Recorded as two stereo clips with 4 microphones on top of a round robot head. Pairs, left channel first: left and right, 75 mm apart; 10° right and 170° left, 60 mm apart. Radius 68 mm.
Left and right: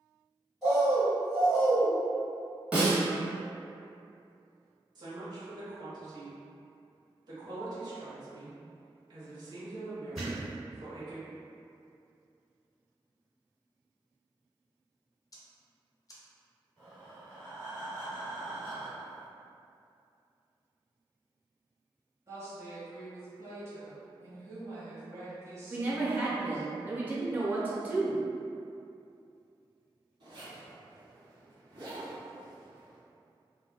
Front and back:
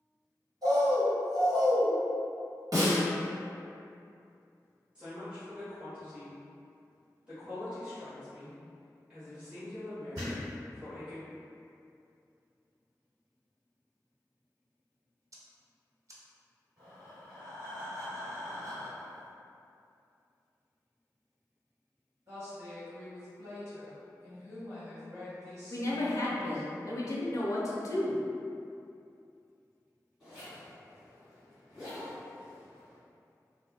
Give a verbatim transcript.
So much for the quantity. The quality strikes me as a singular merit for egging. Thusly agree with Plato, in whom I have read this. We never had one, and we didn't know what to do.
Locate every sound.
0.6 s a bird: 175° right, 1.6 m
2.7 s a snare drum: 165° right, 1.3 m
5.0 s a woman speaking: 120° right, 0.9 m
10.2 s a thud: straight behind, 1.8 m
15.3 s ticking: 135° left, 0.5 m
16.8 s breathing: 170° left, 1.8 m
22.3 s a woman speaking: 145° right, 1.3 m
25.7 s a woman speaking: 25° right, 0.6 m
30.2 s a zipper: 110° right, 1.2 m